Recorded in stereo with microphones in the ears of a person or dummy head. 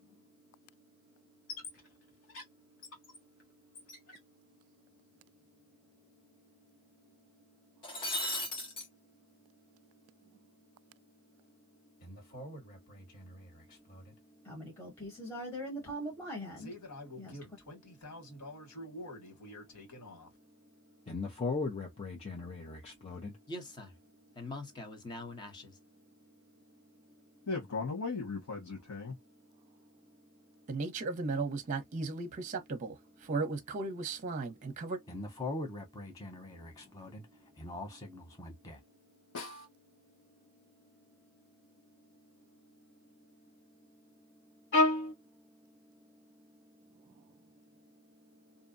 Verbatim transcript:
And the forward rep ray generator exploded. How many gold pieces are there in the palm of my hand? Say that I will give twenty thousand dollars reward if we are taken off. And the forward rep ray generator exploded. Yes, sir. And Moscow is now in ashes. They have gone away, replied Zhu Tang. The nature of the metal was not easily perceptible, for it was coated with slime and covered... And the forward rep ray generator exploded, and all signals went dead.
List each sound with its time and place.
1.5 s a squeak: 65° left (ahead or behind), 1.5 m
7.8 s breaking glass: 25° left (ahead or behind), 1.0 m
12.0 s a man speaking: 45° left (ahead or behind), 1.9 m
14.4 s a woman speaking: 15° left (ahead or behind), 1.2 m
16.6 s a man speaking: 85° left, 1.5 m
21.1 s a man speaking: 30° left (ahead or behind), 0.5 m
23.5 s a man speaking: 20° left (ahead or behind), 0.9 m
27.5 s a man speaking: 75° left (ahead or behind), 1.1 m
30.7 s a man speaking: 40° right (ahead or behind), 0.8 m
35.1 s a man speaking: 20° left (ahead or behind), 0.7 m
39.4 s a snare drum: 80° left, 1.0 m
44.7 s a violin: 50° left (ahead or behind), 1.8 m